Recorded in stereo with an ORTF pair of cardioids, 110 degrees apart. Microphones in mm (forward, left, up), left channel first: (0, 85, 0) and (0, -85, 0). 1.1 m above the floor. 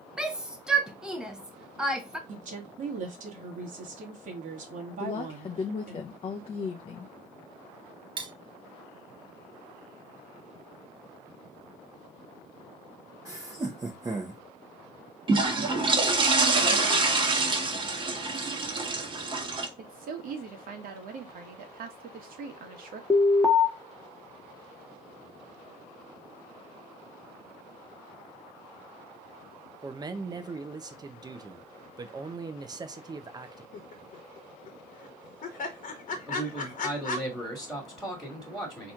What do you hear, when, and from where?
0.2 s a shout: 5° right, 1.1 m
2.3 s a woman speaking: 50° right, 1.5 m
5.0 s a woman speaking: 35° left, 0.7 m
8.2 s cutlery clinking: 30° right, 0.9 m
13.2 s laughter: 20° right, 1.1 m
15.3 s a toilet flushing: 30° right, 1.4 m
19.8 s a woman speaking: 60° right, 1.4 m
23.1 s an alarm: 10° left, 1.6 m
29.8 s a man speaking: 25° right, 0.8 m
33.7 s laughter: 45° left, 1.2 m
36.3 s a man speaking: straight ahead, 1.9 m